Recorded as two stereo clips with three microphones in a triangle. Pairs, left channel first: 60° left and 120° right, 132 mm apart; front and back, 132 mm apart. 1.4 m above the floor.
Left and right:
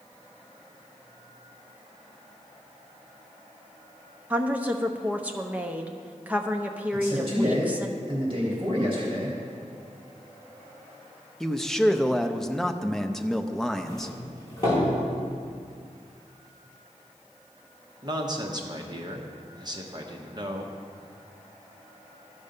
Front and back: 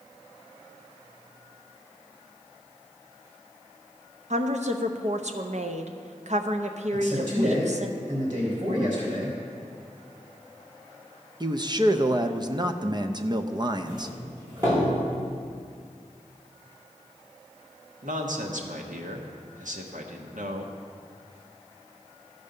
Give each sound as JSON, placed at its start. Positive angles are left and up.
{"t": 4.3, "sound": "a woman speaking", "azimuth_deg": 165, "distance_m": 0.8}
{"t": 6.9, "sound": "a man speaking", "azimuth_deg": -165, "distance_m": 4.0}
{"t": 11.4, "sound": "a man speaking", "azimuth_deg": 145, "distance_m": 0.5}
{"t": 13.9, "sound": "a doorbell", "azimuth_deg": 120, "distance_m": 3.5}
{"t": 18.0, "sound": "a man speaking", "azimuth_deg": -175, "distance_m": 1.1}